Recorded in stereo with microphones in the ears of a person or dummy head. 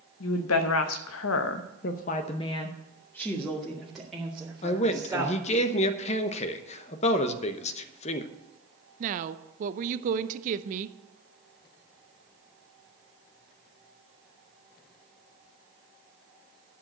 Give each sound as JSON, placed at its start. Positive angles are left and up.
{"t": 0.2, "sound": "a woman speaking", "side_deg": 70, "distance_m": 1.4}
{"t": 4.6, "sound": "a man speaking", "side_deg": 40, "distance_m": 1.0}
{"t": 9.0, "sound": "a woman speaking", "side_deg": -45, "distance_m": 0.7}